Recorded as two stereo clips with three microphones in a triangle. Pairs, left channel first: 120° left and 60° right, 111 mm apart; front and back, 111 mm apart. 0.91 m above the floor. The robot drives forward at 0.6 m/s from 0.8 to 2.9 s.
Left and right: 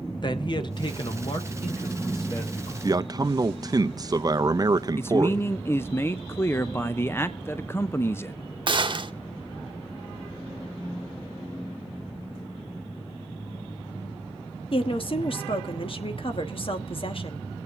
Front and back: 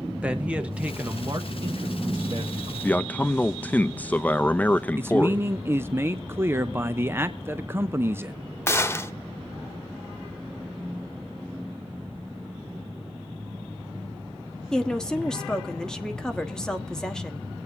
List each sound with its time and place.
0.2 s a man speaking: 105° left, 0.7 m; by 2.7 s 160° left, 1.5 m
2.8 s a man speaking: 60° right, 0.6 m; by 5.4 s 65° right, 0.6 m
5.0 s a man speaking: 150° left, 0.6 m
8.7 s a gunshot: 60° right, 0.6 m
14.7 s a woman speaking: 85° left, 1.2 m